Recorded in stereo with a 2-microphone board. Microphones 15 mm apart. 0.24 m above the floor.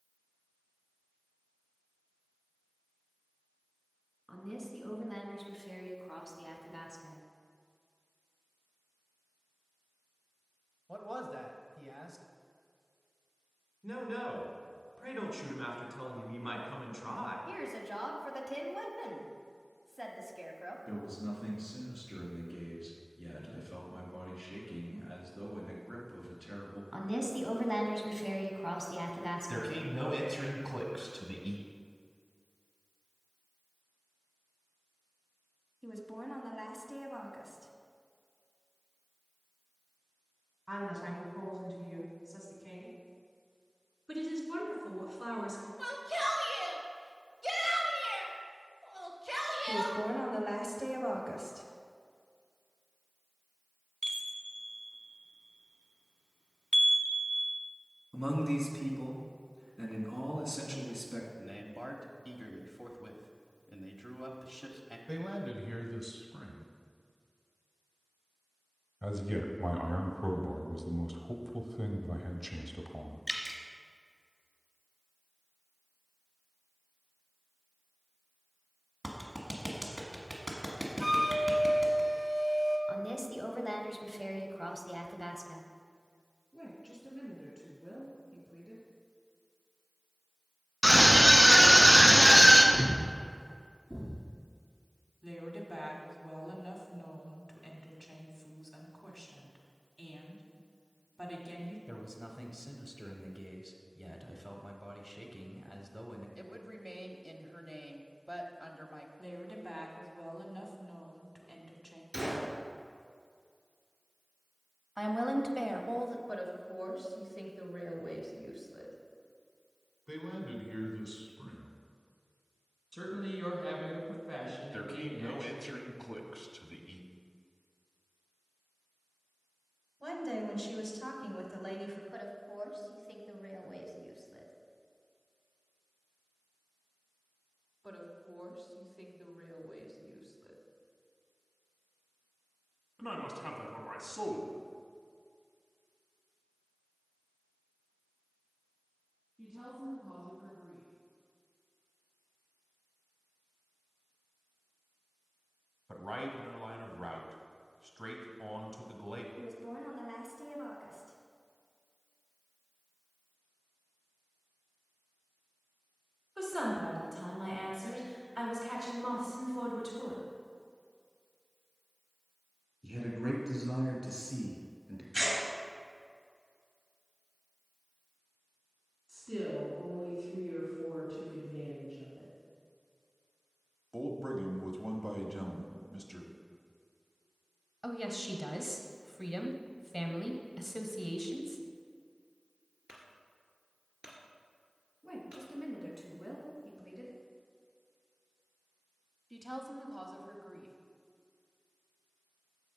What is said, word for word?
On this, the overlanders were ferried across the Athabasca. What was that? He asked. No, no. Pray don't shoot him after telling him he might come and try. Here's a job for the Tin Woodman, said the Scarecrow. There was nothing sinister in the gaze, yet I felt my body shaking as though in the grip of a terrible... On this, the overlanders were ferried across the Athabasca. There came no answering clicks to the E. He was born on the last day of August. And that I'm proposing to you, says the king. But it is wonderful what flowers... We'll kill you! Get out of here! We'll kill you! He was born on the last day of August. Among these people, and in all essential respect... And they embarked eagerly forthwith, and they drew up the ship's anchor. They landed here this spring. As yet, my iron crowbar was the most hopeful thing that I had chanced upon. On this, the overlanders were ferried across the Athabasca. Wait, just a minute or two, Will, he pleaded. Leo de Bad was well enough known to entertain fools unquestioned, and, but again, there was nothing sinister in the gaze, yet I felt my body shaking as though in... It would remain in her name, but under my... Leo de Bad was well enough known to entertain... I am willing to bear all that, but of course you think the railway's useless. They landed here this spring. Certainly you're having a profession. There came no answering clicks to the E. One day when she was talking with the lady from... But of course you think the railway's useless. But of course you think the railway's useless. And I must have that on my soul. He tells them the cause of her grief. But right in a line of route, straight on to the glade. He was born on the last day of August. For some part of the time, I answered, I was catching moths in Fordwich Wood. He had a great desire to see and to... Still, only three or four took advantage of it. Old Brigham was won by a gentleman, Mister Oh yes, she does. Freedom, family, associations. Wait, just a minute or two, Will, he pleaded. She tells him the cause of her grief.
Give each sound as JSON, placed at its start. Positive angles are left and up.
{"t": 4.3, "sound": "a woman speaking", "side_deg": 0, "distance_m": 2.5}
{"t": 10.9, "sound": "a man speaking", "side_deg": 10, "distance_m": 1.0}
{"t": 13.8, "sound": "a man speaking", "side_deg": -60, "distance_m": 1.9}
{"t": 17.5, "sound": "a woman speaking", "side_deg": -30, "distance_m": 1.3}
{"t": 20.9, "sound": "a man speaking", "side_deg": -45, "distance_m": 2.5}
{"t": 26.9, "sound": "a woman speaking", "side_deg": 50, "distance_m": 1.6}
{"t": 29.5, "sound": "a man speaking", "side_deg": 15, "distance_m": 1.6}
{"t": 35.8, "sound": "a woman speaking", "side_deg": -30, "distance_m": 1.3}
{"t": 40.7, "sound": "a woman speaking", "side_deg": 40, "distance_m": 2.0}
{"t": 44.1, "sound": "a woman speaking", "side_deg": 50, "distance_m": 2.0}
{"t": 45.8, "sound": "a shout", "side_deg": -15, "distance_m": 1.0}
{"t": 49.7, "sound": "a woman speaking", "side_deg": 20, "distance_m": 1.0}
{"t": 54.0, "sound": "a chime", "side_deg": 65, "distance_m": 0.7}
{"t": 58.1, "sound": "a man speaking", "side_deg": -30, "distance_m": 1.9}
{"t": 61.4, "sound": "a man speaking", "side_deg": -15, "distance_m": 1.1}
{"t": 65.1, "sound": "a man speaking", "side_deg": 15, "distance_m": 1.0}
{"t": 69.0, "sound": "a man speaking", "side_deg": 15, "distance_m": 1.0}
{"t": 73.3, "sound": "dripping", "side_deg": 40, "distance_m": 1.5}
{"t": 79.0, "sound": "a clap", "side_deg": -30, "distance_m": 1.6}
{"t": 81.0, "sound": "a flute", "side_deg": -15, "distance_m": 1.3}
{"t": 82.9, "sound": "a woman speaking", "side_deg": -15, "distance_m": 0.9}
{"t": 86.5, "sound": "a woman speaking", "side_deg": -60, "distance_m": 3.0}
{"t": 90.8, "sound": "a scream", "side_deg": 0, "distance_m": 2.0}
{"t": 92.7, "sound": "breathing", "side_deg": 55, "distance_m": 1.8}
{"t": 95.2, "sound": "a woman speaking", "side_deg": 35, "distance_m": 1.8}
{"t": 101.9, "sound": "a man speaking", "side_deg": -20, "distance_m": 0.9}
{"t": 106.4, "sound": "a woman speaking", "side_deg": -15, "distance_m": 1.0}
{"t": 109.2, "sound": "a woman speaking", "side_deg": 35, "distance_m": 1.5}
{"t": 112.1, "sound": "a gunshot", "side_deg": -70, "distance_m": 1.7}
{"t": 115.0, "sound": "a woman speaking", "side_deg": 0, "distance_m": 0.9}
{"t": 116.3, "sound": "a woman speaking", "side_deg": -35, "distance_m": 1.6}
{"t": 120.1, "sound": "a man speaking", "side_deg": -50, "distance_m": 1.8}
{"t": 122.9, "sound": "a woman speaking", "side_deg": 45, "distance_m": 2.0}
{"t": 124.7, "sound": "a man speaking", "side_deg": 10, "distance_m": 1.0}
{"t": 130.0, "sound": "a woman speaking", "side_deg": -30, "distance_m": 1.6}
{"t": 132.1, "sound": "a woman speaking", "side_deg": 40, "distance_m": 1.9}
{"t": 137.8, "sound": "a woman speaking", "side_deg": 35, "distance_m": 1.3}
{"t": 143.0, "sound": "a man speaking", "side_deg": 10, "distance_m": 1.5}
{"t": 149.4, "sound": "a woman speaking", "side_deg": -35, "distance_m": 2.5}
{"t": 155.9, "sound": "a man speaking", "side_deg": 15, "distance_m": 1.2}
{"t": 159.4, "sound": "a woman speaking", "side_deg": -20, "distance_m": 2.5}
{"t": 166.4, "sound": "a woman speaking", "side_deg": -20, "distance_m": 1.5}
{"t": 172.8, "sound": "a man speaking", "side_deg": -55, "distance_m": 2.5}
{"t": 175.1, "sound": "tearing paper", "side_deg": 50, "distance_m": 3.0}
{"t": 179.1, "sound": "a woman speaking", "side_deg": -40, "distance_m": 2.0}
{"t": 183.9, "sound": "a man speaking", "side_deg": -15, "distance_m": 1.1}
{"t": 187.8, "sound": "a woman speaking", "side_deg": 10, "distance_m": 1.0}
{"t": 192.9, "sound": "a clunk", "side_deg": -75, "distance_m": 1.8}
{"t": 195.0, "sound": "a woman speaking", "side_deg": -20, "distance_m": 2.0}
{"t": 199.3, "sound": "a woman speaking", "side_deg": 15, "distance_m": 1.2}